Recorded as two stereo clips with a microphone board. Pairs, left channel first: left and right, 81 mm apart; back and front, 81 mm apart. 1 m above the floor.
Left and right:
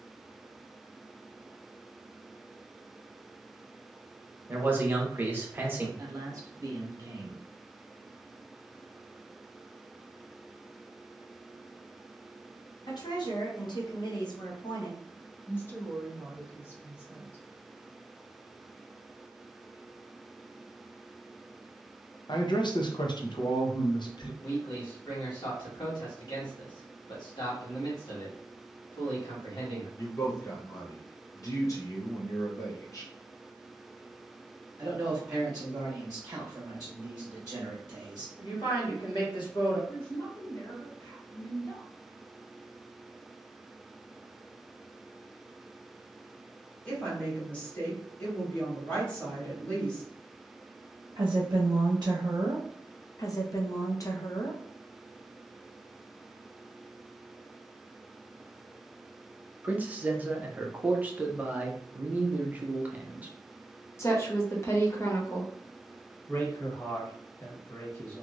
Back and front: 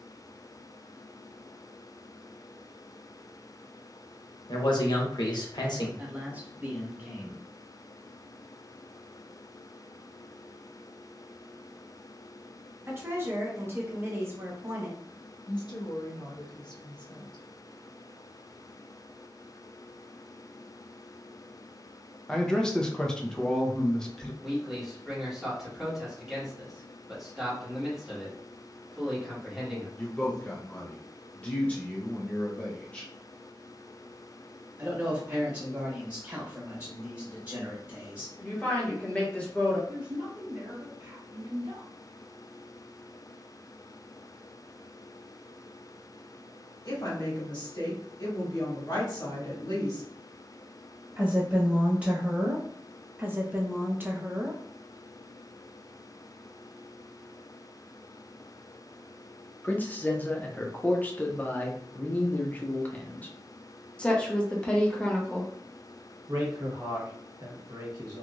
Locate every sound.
4.5 s a man speaking: 155° right, 1.0 m
6.0 s a man speaking: 65° right, 0.9 m
12.9 s a woman speaking: 60° left, 1.0 m
15.5 s a woman speaking: 150° left, 0.8 m
22.3 s a man speaking: 100° left, 0.6 m
24.4 s a man speaking: 85° left, 1.3 m
30.0 s a man speaking: 110° left, 0.6 m
34.8 s a man speaking: 45° right, 1.0 m
38.4 s a woman speaking: 110° left, 1.4 m
39.9 s a woman speaking: 30° left, 1.1 m
46.9 s a woman speaking: 155° left, 1.7 m
51.2 s a woman speaking: 60° right, 0.8 m
53.2 s a woman speaking: 60° left, 0.6 m
59.6 s a man speaking: 135° right, 0.6 m
64.0 s a woman speaking: 110° left, 0.8 m
66.3 s a man speaking: 35° left, 1.1 m